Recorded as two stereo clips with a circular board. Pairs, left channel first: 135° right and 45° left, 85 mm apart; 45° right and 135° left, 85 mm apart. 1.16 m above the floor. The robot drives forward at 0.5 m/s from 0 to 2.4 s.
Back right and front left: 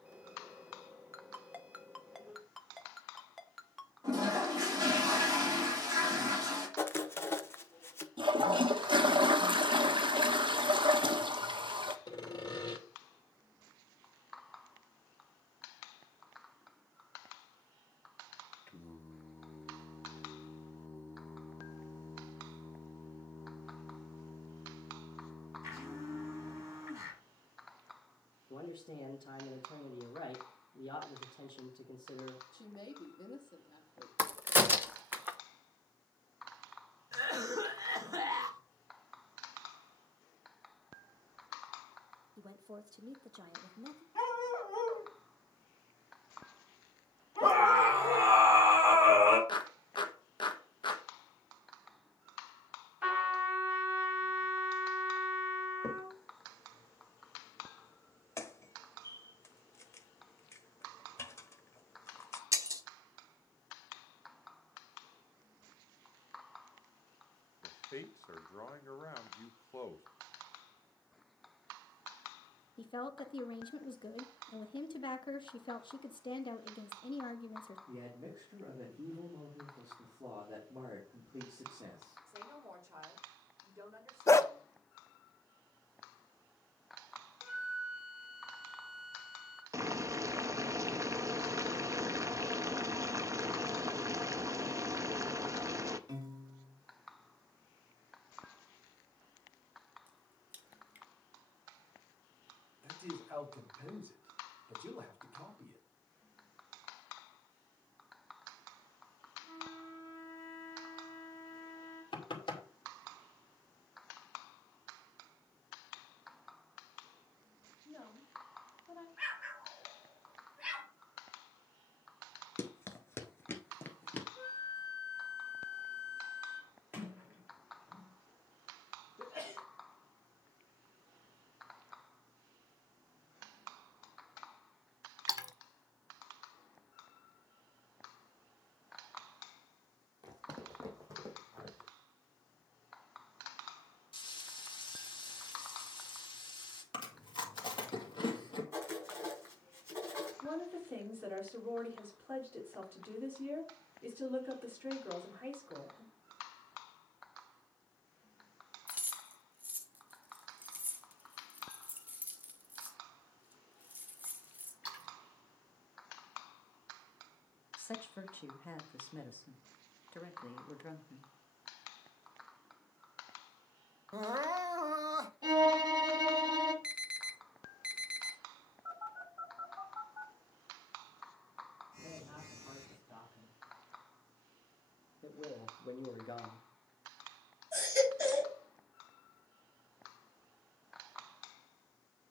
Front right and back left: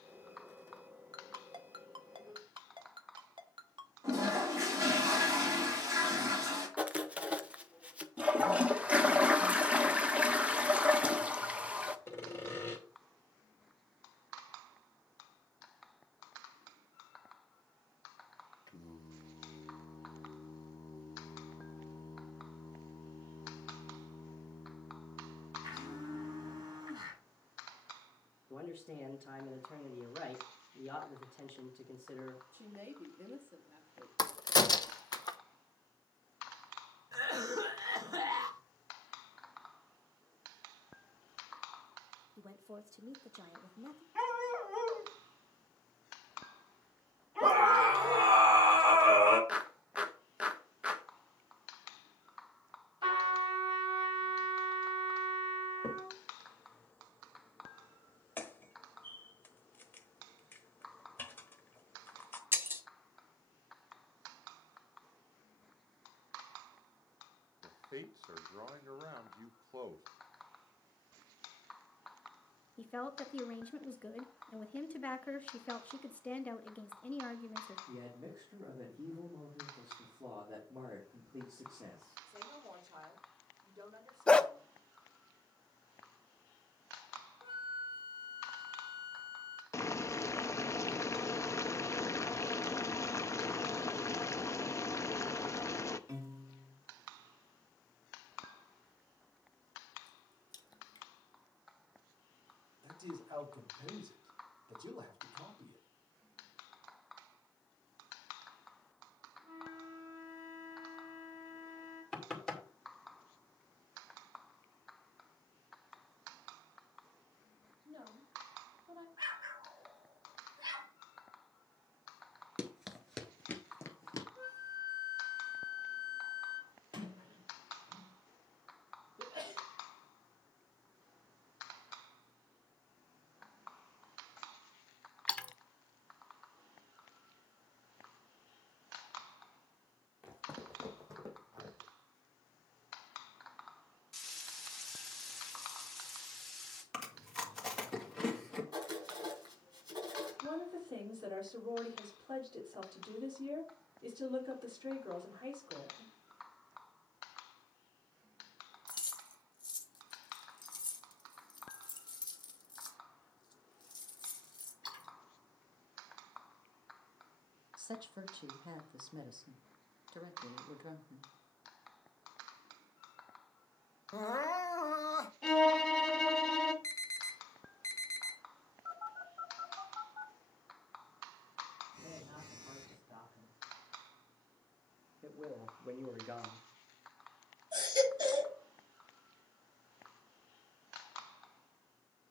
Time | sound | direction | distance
1.1 | a ringtone | 100° left | 0.9 m
4.0 | a toilet flushing | 85° left | 3 m
6.8 | writing | 165° right | 0.8 m
8.2 | a toilet flushing | 60° left | 0.8 m
12.1 | sawing | 105° right | 2.5 m
18.7 | singing | 75° right | 1.2 m
25.6 | a blender | 100° left | 6 m
28.5 | a man speaking | 125° right | 1.9 m
32.5 | a woman speaking | 160° right | 2 m
34.2 | a crack | 20° right | 0.9 m
37.1 | a cough | 90° left | 1.6 m
42.4 | a woman speaking | 85° left | 1.3 m
44.1 | a dog barking | 145° right | 2 m
47.4 | a scream | 100° left | 4 m
49.5 | a clap | 150° right | 1.1 m
53.0 | a trumpet | 115° left | 5.5 m
55.8 | a crack | 100° right | 1.1 m
62.5 | breaking glass | 80° left | 1.0 m
67.6 | a man speaking | 175° left | 0.9 m
72.8 | a woman speaking | 120° right | 1.3 m
77.9 | a man speaking | 85° left | 2.5 m
82.3 | a woman speaking | 100° left | 3.5 m
84.3 | a dog barking | 115° right | 0.6 m
87.4 | a flute | 125° left | 1.0 m
89.7 | boiling | straight ahead | 0.6 m
96.1 | a piano | 85° left | 1.7 m
100.1 | a crack | 20° right | 1.3 m
102.8 | a man speaking | 115° left | 3 m
109.4 | a flute | 100° left | 5.5 m
112.1 | knocking | 130° right | 2 m
117.8 | a woman speaking | 155° left | 3 m
119.2 | an explosion | 120° left | 1.7 m
122.6 | running footsteps | 165° right | 1.3 m
124.3 | a flute | 95° left | 3.5 m
126.9 | a sliding door | 110° left | 2.5 m
129.2 | a sneeze | 100° left | 3 m
135.3 | a splash | 25° left | 0.7 m
140.2 | footsteps | 60° left | 2 m
144.1 | frying | 130° right | 2.0 m
146.9 | chewing | 130° right | 2.5 m
148.7 | writing | 100° left | 3.5 m
150.4 | a woman speaking | 110° left | 3.5 m
158.9 | keys jangling | 25° right | 1.3 m
164.8 | a splash | 115° left | 4.5 m
167.8 | a woman speaking | 160° left | 1.3 m
174.1 | crying | straight ahead | 0.5 m
175.4 | a violin | 40° left | 1.7 m
176.8 | an alarm | 25° right | 1.2 m
178.8 | a phone buzzing | 100° left | 6 m
182.0 | a man speaking | 135° left | 4 m
185.2 | a man speaking | 160° right | 1.4 m
187.7 | a baby crying | 100° left | 5.5 m